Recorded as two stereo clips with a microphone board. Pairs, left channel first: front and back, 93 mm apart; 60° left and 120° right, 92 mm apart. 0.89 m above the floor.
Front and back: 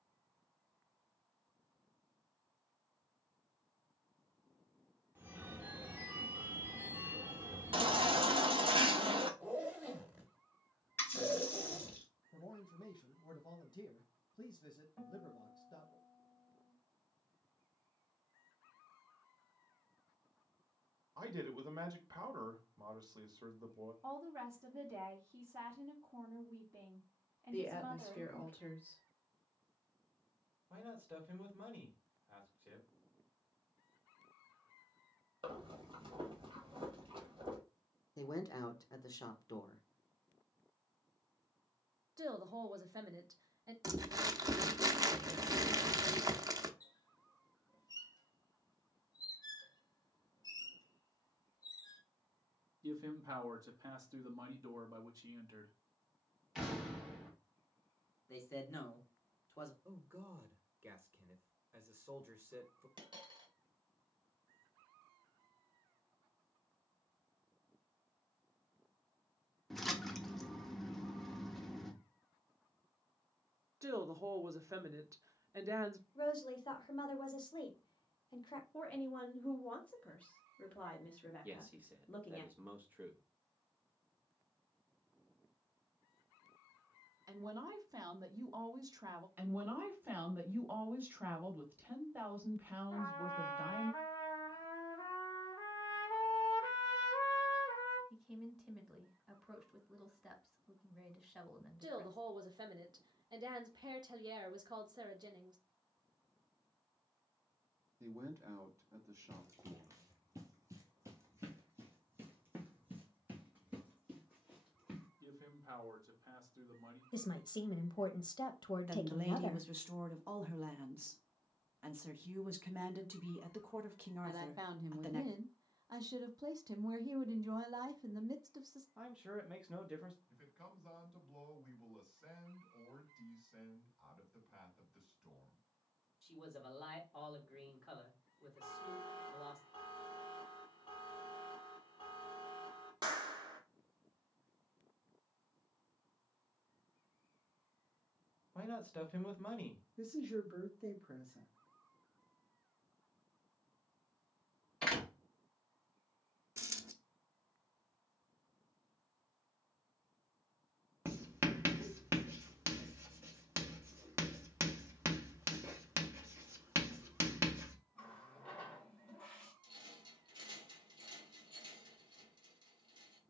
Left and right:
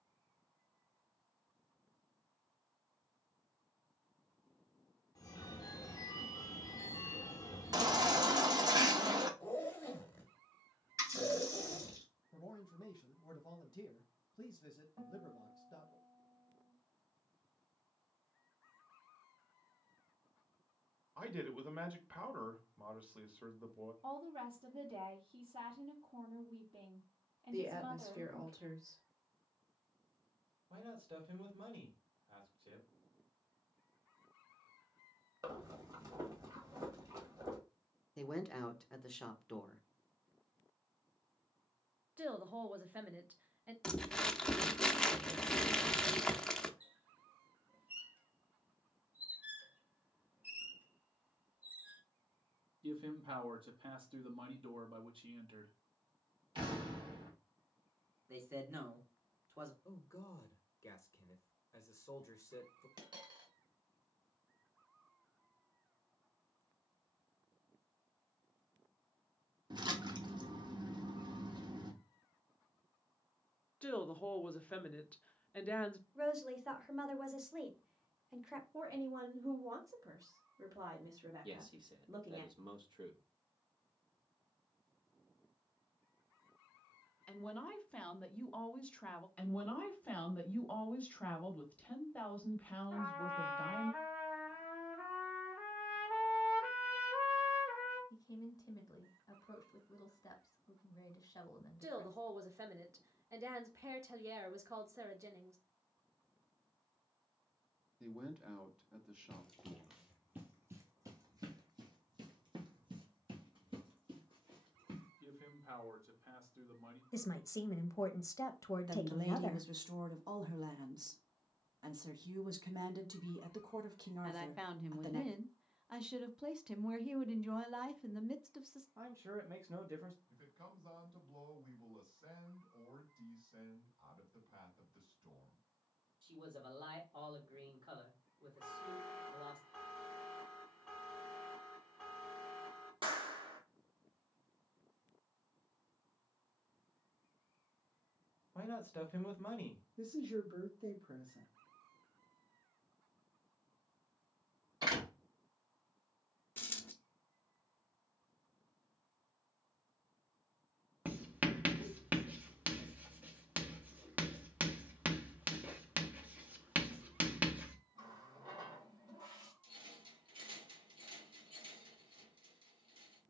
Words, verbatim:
For more information or to volunteer, please visit LibriVox dot org. I did it with a magic powder, modestly asserted the boy. All the rest of the day he sat in a corner weeping. And the atmosphere mother... alters. Why not stuff him with money? Asked Chip. They went out at the shop door. Still, the hole was effeminate, and... Give him power to pass through the mighty door by which he entered. They said no. 'Twas... Oh, God, gasped Kenneth, as the soldier set foot... Still, the hole was effeminate, and Anne's... Rosalie thought her mother was asleep, and crept... For anyone who wants a purse, replied Miss Rebecca. Yes, he said. Looking that at... is most true. And when I found that you always traveled... And when I found that you always traveled with ten thousand pounds worth of diamonds... He came in timidly, approached with little steps, looking ready to shovel them. Still, the hole was effeminate, and Anne's père Tellier was called Sarah Jennings. They went out at the shop door. Give him power to pass through the mighty... This might seem an important step toward then taking the lady other. was restored of all her lands, and Sir Hugh was commanded to be at the court of King Arthur. Had I found him within, I should have placed him where he would enjoy life in the midst of society. I'm sure it makes no difference. If it comes on to blow, we will ascend or descend out of the path of the storm. She was of a light olive green color, with a smooth, glossy... Why not stuff him with money? This is your birthday present.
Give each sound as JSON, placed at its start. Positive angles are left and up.
{"t": 5.2, "sound": "a phone ringing", "azimuth_deg": 110, "distance_m": 0.6}
{"t": 7.7, "sound": "a baby crying", "azimuth_deg": -165, "distance_m": 0.8}
{"t": 9.4, "sound": "a zipper", "azimuth_deg": 110, "distance_m": 1.1}
{"t": 11.0, "sound": "a running tap", "azimuth_deg": -65, "distance_m": 2.0}
{"t": 12.3, "sound": "a man speaking", "azimuth_deg": 15, "distance_m": 0.8}
{"t": 15.0, "sound": "a guitar", "azimuth_deg": -80, "distance_m": 2.5}
{"t": 21.2, "sound": "a man speaking", "azimuth_deg": 170, "distance_m": 1.0}
{"t": 24.0, "sound": "a woman speaking", "azimuth_deg": -125, "distance_m": 2.0}
{"t": 27.5, "sound": "a woman speaking", "azimuth_deg": -70, "distance_m": 1.4}
{"t": 30.7, "sound": "a man speaking", "azimuth_deg": -110, "distance_m": 2.5}
{"t": 35.4, "sound": "breathing", "azimuth_deg": -165, "distance_m": 1.4}
{"t": 38.2, "sound": "a man speaking", "azimuth_deg": -25, "distance_m": 0.7}
{"t": 42.2, "sound": "a woman speaking", "azimuth_deg": 180, "distance_m": 0.7}
{"t": 43.8, "sound": "crumpling", "azimuth_deg": 140, "distance_m": 0.6}
{"t": 46.8, "sound": "a squeak", "azimuth_deg": -50, "distance_m": 0.7}
{"t": 52.8, "sound": "a man speaking", "azimuth_deg": -130, "distance_m": 1.2}
{"t": 56.5, "sound": "an explosion", "azimuth_deg": -95, "distance_m": 2.0}
{"t": 58.3, "sound": "a man speaking", "azimuth_deg": -60, "distance_m": 1.4}
{"t": 59.9, "sound": "a man speaking", "azimuth_deg": 110, "distance_m": 0.7}
{"t": 63.0, "sound": "a dropped coin", "azimuth_deg": -155, "distance_m": 1.6}
{"t": 69.7, "sound": "a splash", "azimuth_deg": -90, "distance_m": 0.7}
{"t": 73.8, "sound": "a woman speaking", "azimuth_deg": 130, "distance_m": 0.6}
{"t": 76.2, "sound": "a woman speaking", "azimuth_deg": -35, "distance_m": 1.2}
{"t": 78.7, "sound": "a woman speaking", "azimuth_deg": -75, "distance_m": 1.7}
{"t": 81.4, "sound": "a man speaking", "azimuth_deg": -115, "distance_m": 1.0}
{"t": 87.3, "sound": "a woman speaking", "azimuth_deg": 135, "distance_m": 0.7}
{"t": 89.4, "sound": "a woman speaking", "azimuth_deg": 120, "distance_m": 1.1}
{"t": 92.9, "sound": "a trumpet", "azimuth_deg": -45, "distance_m": 1.4}
{"t": 98.1, "sound": "a woman speaking", "azimuth_deg": 90, "distance_m": 1.0}
{"t": 101.8, "sound": "a woman speaking", "azimuth_deg": -165, "distance_m": 1.0}
{"t": 108.0, "sound": "a man speaking", "azimuth_deg": 170, "distance_m": 0.7}
{"t": 109.3, "sound": "running footsteps", "azimuth_deg": 140, "distance_m": 1.1}
{"t": 115.2, "sound": "a man speaking", "azimuth_deg": -160, "distance_m": 1.2}
{"t": 117.1, "sound": "a woman speaking", "azimuth_deg": 15, "distance_m": 0.7}
{"t": 118.9, "sound": "a woman speaking", "azimuth_deg": -125, "distance_m": 0.9}
{"t": 124.2, "sound": "a woman speaking", "azimuth_deg": 160, "distance_m": 0.6}
{"t": 129.0, "sound": "a man speaking", "azimuth_deg": -110, "distance_m": 0.7}
{"t": 130.3, "sound": "a man speaking", "azimuth_deg": -95, "distance_m": 3.0}
{"t": 136.2, "sound": "a man speaking", "azimuth_deg": -95, "distance_m": 2.5}
{"t": 138.6, "sound": "a buzzer", "azimuth_deg": -25, "distance_m": 1.6}
{"t": 143.0, "sound": "a clap", "azimuth_deg": -140, "distance_m": 1.4}
{"t": 148.6, "sound": "a man speaking", "azimuth_deg": 45, "distance_m": 0.9}
{"t": 150.0, "sound": "a woman speaking", "azimuth_deg": -100, "distance_m": 1.5}
{"t": 154.8, "sound": "a door slam", "azimuth_deg": -80, "distance_m": 1.7}
{"t": 156.6, "sound": "a dropped coin", "azimuth_deg": 125, "distance_m": 0.7}
{"t": 161.1, "sound": "writing", "azimuth_deg": -165, "distance_m": 0.7}
{"t": 167.9, "sound": "a running tap", "azimuth_deg": -80, "distance_m": 1.3}
{"t": 169.6, "sound": "a rattle", "azimuth_deg": -145, "distance_m": 1.2}